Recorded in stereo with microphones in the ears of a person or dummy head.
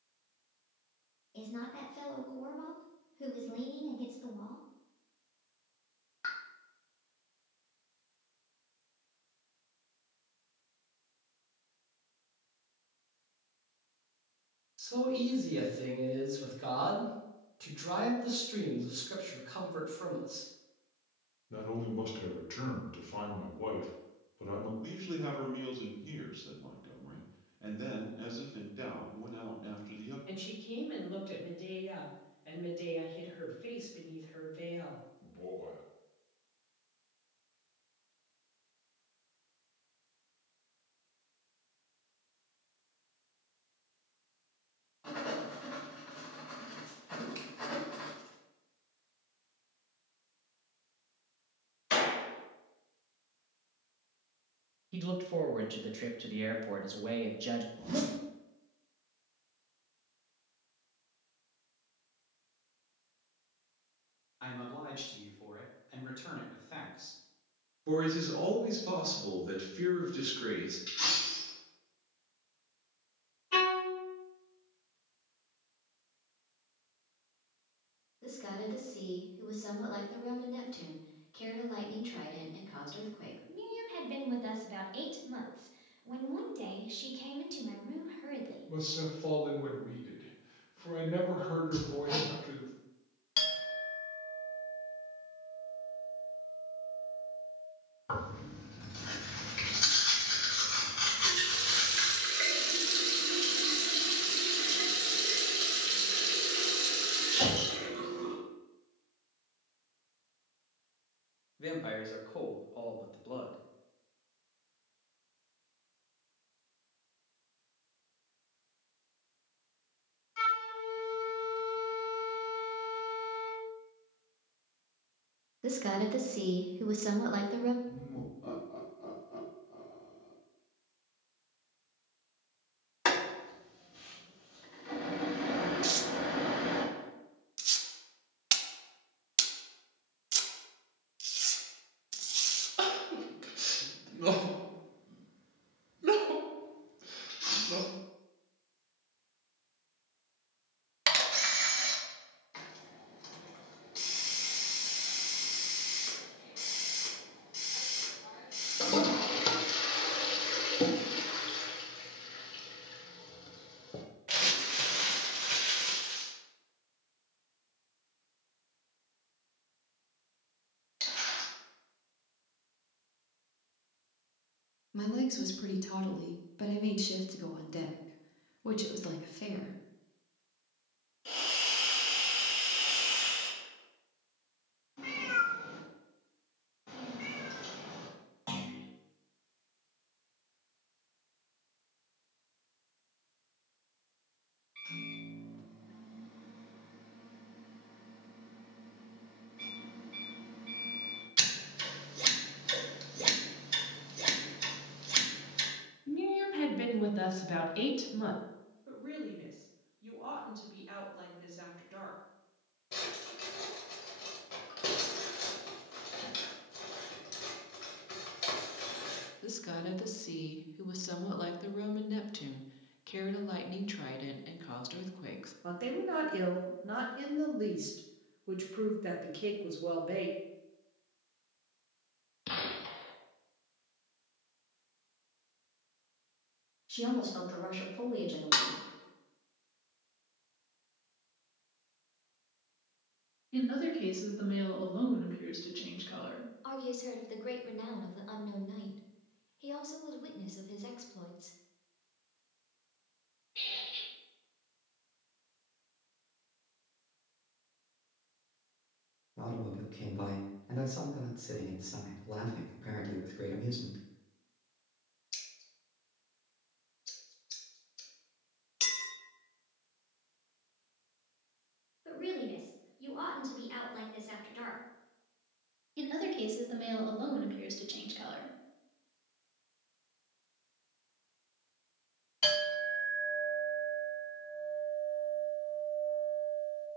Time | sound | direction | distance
1.3 | a woman speaking | 45° left (ahead or behind) | 1.4 m
6.2 | a pop | 20° left (ahead or behind) | 0.7 m
14.8 | a man speaking | 70° right (ahead or behind) | 1.2 m
21.5 | a man speaking | 70° left (ahead or behind) | 1.2 m
24.8 | a man speaking | 25° right (ahead or behind) | 0.6 m
30.3 | a woman speaking | 55° left (ahead or behind) | 1.7 m
35.2 | a man speaking | 80° left | 1.8 m
45.0 | writing | 10° left (ahead or behind) | 1.3 m
47.4 | a finger snap | 20° right (ahead or behind) | 0.8 m
51.9 | a gunshot | 55° left (ahead or behind) | 1.4 m
54.9 | a man speaking | 65° right (ahead or behind) | 0.6 m
57.7 | a zipper | 50° right (ahead or behind) | 0.9 m
64.4 | a man speaking | 30° left (ahead or behind) | 1.2 m
67.9 | a man speaking | 75° right (ahead or behind) | 0.9 m
70.9 | a dropped coin | 30° left (ahead or behind) | 1.7 m
73.5 | a violin | 60° left (ahead or behind) | 1.8 m
78.2 | a woman speaking | 40° left (ahead or behind) | 1.9 m
83.5 | a woman speaking | 45° right (ahead or behind) | 1.1 m
88.7 | a man speaking | 25° left (ahead or behind) | 1.2 m
91.7 | hammering | 20° left (ahead or behind) | 1.1 m
93.4 | a clink | 70° left (ahead or behind) | 0.9 m
98.1 | tearing paper | 60° left (ahead or behind) | 1.9 m
101.2 | a running tap | 60° right (ahead or behind) | 0.8 m
107.4 | a door slam | 35° left (ahead or behind) | 1.0 m
111.6 | a man speaking | 35° left (ahead or behind) | 0.7 m
120.4 | a flute | 75° left (ahead or behind) | 0.8 m
125.6 | a woman speaking | 40° right (ahead or behind) | 0.5 m
127.8 | laughter | 35° left (ahead or behind) | 1.1 m
133.1 | boiling | 50° left (ahead or behind) | 2.0 m
135.8 | tearing paper | 65° right (ahead or behind) | 0.5 m
142.8 | crying | 55° right (ahead or behind) | 0.6 m
147.3 | a dropped coin | 30° left (ahead or behind) | 1.4 m
151.1 | a camera shutter | 45° right (ahead or behind) | 0.6 m
152.5 | a hiss | 60° left (ahead or behind) | 1.1 m
158.8 | a toilet flushing | 25° left (ahead or behind) | 0.6 m
164.3 | crumpling | 35° right (ahead or behind) | 0.8 m
171.0 | crumpling | 35° right (ahead or behind) | 1.1 m
174.9 | a woman speaking | 70° left (ahead or behind) | 0.7 m
181.2 | a hiss | 75° left (ahead or behind) | 2 m
185.0 | a cat meowing | 60° left (ahead or behind) | 1.9 m
188.5 | a clunk | 10° right (ahead or behind) | 1.1 m
194.8 | a microwave | 10° left (ahead or behind) | 1.5 m
201.4 | scissors | 30° right (ahead or behind) | 1.0 m
206.1 | a woman speaking | 65° left (ahead or behind) | 0.9 m
208.9 | a woman speaking | 70° right (ahead or behind) | 1.0 m
212.9 | a drawer | 60° left (ahead or behind) | 1.0 m
219.4 | a woman speaking | 70° left (ahead or behind) | 0.6 m
225.6 | a woman speaking | 50° right (ahead or behind) | 0.8 m
232.5 | a gunshot | 80° left | 0.5 m
236.9 | a woman speaking | 35° left (ahead or behind) | 2 m
238.5 | a snare drum | 80° left | 1.5 m
243.5 | a woman speaking | 50° left (ahead or behind) | 1.5 m
246.6 | a woman speaking | 60° left (ahead or behind) | 0.8 m
253.6 | a squeak | 55° left (ahead or behind) | 1.7 m
259.4 | a man speaking | 30° left (ahead or behind) | 1.4 m
265.3 | scissors | 55° left (ahead or behind) | 0.8 m
268.8 | a clink | 35° left (ahead or behind) | 0.7 m
272.1 | a woman speaking | 55° left (ahead or behind) | 1.8 m
276.0 | a woman speaking | 45° right (ahead or behind) | 1.0 m
282.4 | a clink | 45° left (ahead or behind) | 1.8 m